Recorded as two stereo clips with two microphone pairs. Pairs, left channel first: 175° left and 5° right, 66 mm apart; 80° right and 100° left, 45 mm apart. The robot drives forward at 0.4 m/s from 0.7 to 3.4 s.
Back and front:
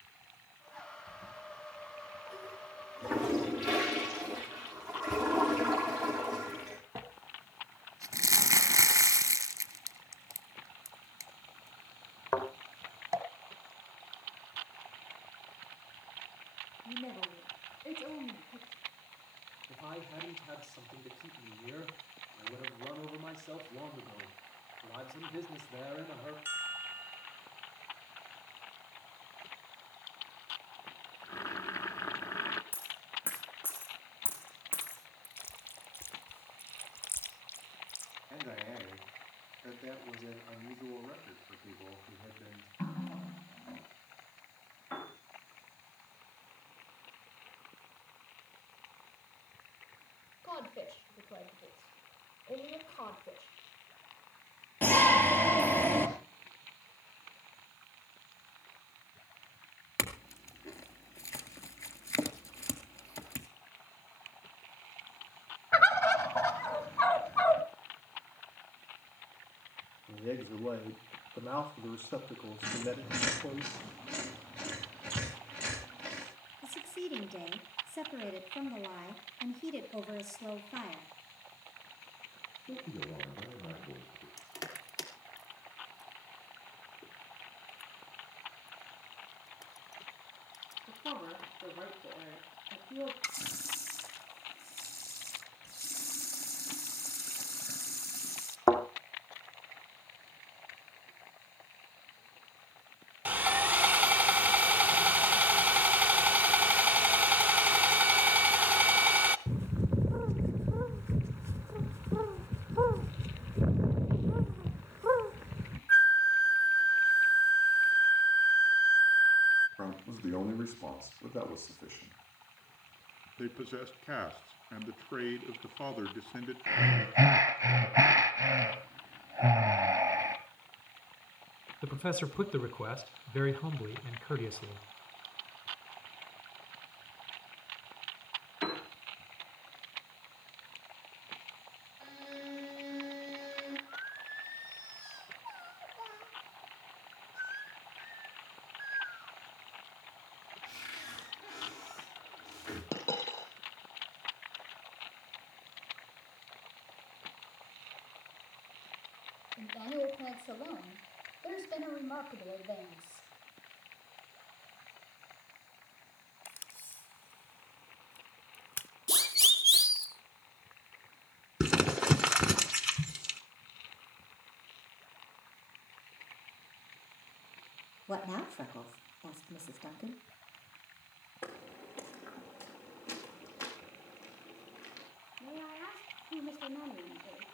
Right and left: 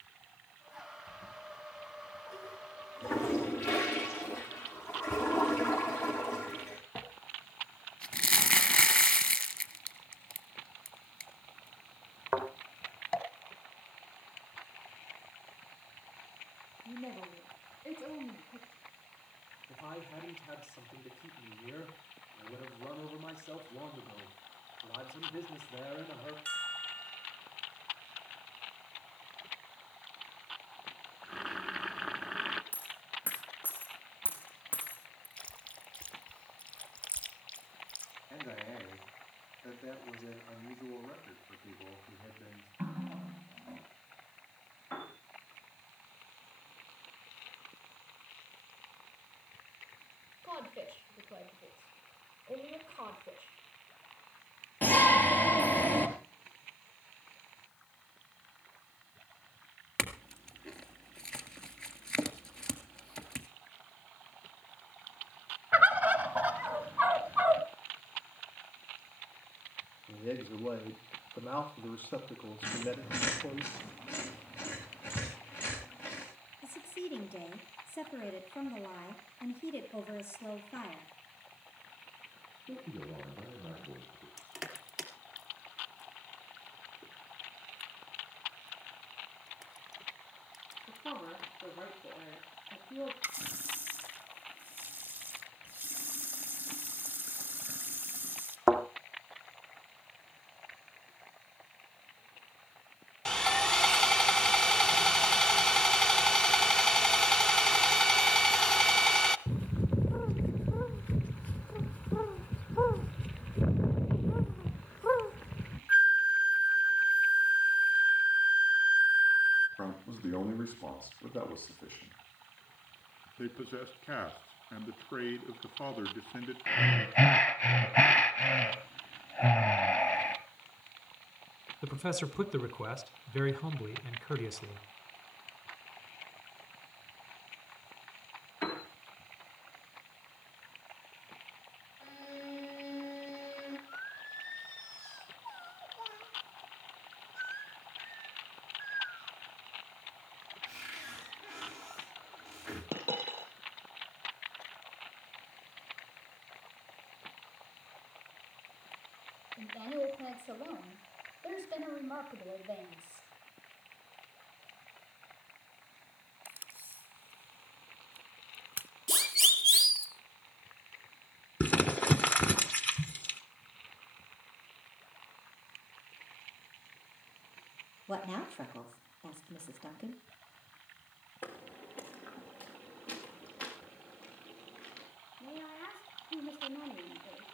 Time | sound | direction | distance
1.1 | a toilet flushing | 85° right | 7 m
7.0 | crumpling | 25° right | 1.3 m
12.3 | a thud | 165° left | 4 m
16.9 | a woman speaking | 140° right | 9.5 m
19.7 | a man speaking | 105° right | 7.5 m
26.4 | a chime | 40° right | 1.5 m
31.2 | boiling | 170° right | 0.8 m
32.7 | a dropped coin | 125° right | 4.5 m
35.4 | chewing | 140° right | 1.1 m
38.3 | a man speaking | 100° right | 9 m
42.8 | a running tap | 145° left | 3 m
44.9 | a piano | 125° right | 8 m
50.4 | a woman speaking | 160° left | 4 m
54.8 | a shout | 125° right | 3 m
60.0 | a clink | 155° right | 1.6 m
65.7 | a bird | 145° left | 1.9 m
70.1 | a man speaking | 135° right | 4 m
72.6 | a squeak | 110° right | 7.5 m
76.6 | a woman speaking | 100° right | 4 m
82.7 | a man speaking | 145° left | 8 m
84.4 | crushing | 175° right | 3 m
90.9 | a woman speaking | 110° right | 7 m
93.2 | a running tap | 140° left | 1.5 m
98.7 | a thud | straight behind | 3 m
103.2 | sawing | 15° right | 0.6 m
109.5 | a bird | 35° right | 0.9 m
115.9 | a flute | 140° left | 0.8 m
119.8 | a man speaking | 135° right | 6 m
123.4 | a man speaking | 115° right | 1.7 m
126.7 | breathing | 30° right | 1.4 m
131.8 | a man speaking | straight behind | 1.2 m
138.6 | a piano | 95° right | 3 m
142.0 | a violin | 95° right | 5 m
143.9 | singing | 65° right | 5 m
150.6 | a cupboard door | 175° right | 9 m
152.9 | a dropped coin | 135° left | 4 m
159.6 | a woman speaking | 155° left | 5 m
166.4 | tape being pulled | 125° left | 0.6 m
169.1 | a siren | 170° right | 3.5 m
171.6 | crumpling | 75° right | 1.6 m
178.1 | a woman speaking | 150° right | 4.5 m
181.4 | footsteps | 125° right | 5 m
185.4 | a woman speaking | 110° right | 6.5 m